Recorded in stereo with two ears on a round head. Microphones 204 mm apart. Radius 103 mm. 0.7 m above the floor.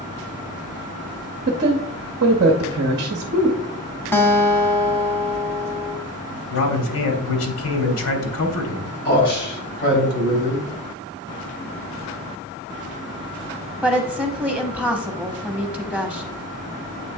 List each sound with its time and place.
1.5 s a woman speaking: 50° right (ahead or behind), 0.8 m
4.1 s a guitar: 5° left (ahead or behind), 1.1 m
6.5 s a man speaking: 70° left (ahead or behind), 1.5 m
9.1 s a man speaking: 40° left (ahead or behind), 3.5 m
13.8 s a woman speaking: 5° right (ahead or behind), 0.8 m